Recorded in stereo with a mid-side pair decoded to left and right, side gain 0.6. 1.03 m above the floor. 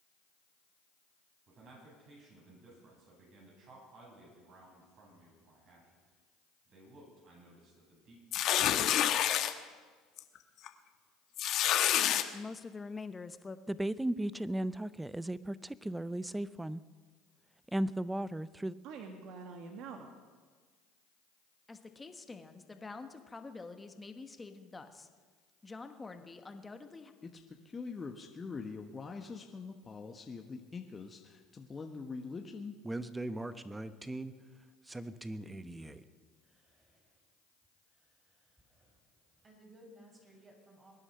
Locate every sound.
1.5 s a man speaking: 55° right, 9.5 m
8.3 s tearing paper: 55° left, 1.1 m
12.3 s a woman speaking: 15° left, 0.8 m
13.7 s a woman speaking: 15° right, 0.5 m
18.8 s a woman speaking: 65° right, 1.4 m
21.7 s a woman speaking: 15° left, 1.5 m
27.2 s a man speaking: 20° left, 1.3 m
32.8 s a man speaking: 15° right, 1.0 m
36.4 s whispering: 15° right, 6 m
39.4 s a woman speaking: 35° right, 6 m